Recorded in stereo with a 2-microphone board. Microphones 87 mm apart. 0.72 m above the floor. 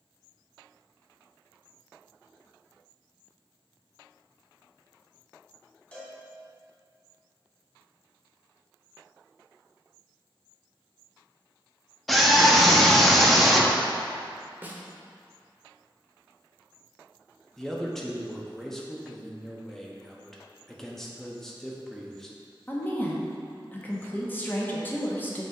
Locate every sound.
5.9 s a cowbell: 20° left (ahead or behind), 1.7 m
12.1 s a scream: centre (ahead or behind), 0.8 m
14.6 s a snare drum: 20° right (ahead or behind), 0.7 m
17.6 s a man speaking: 5° left (ahead or behind), 0.7 m
22.7 s a woman speaking: 25° left (ahead or behind), 1.0 m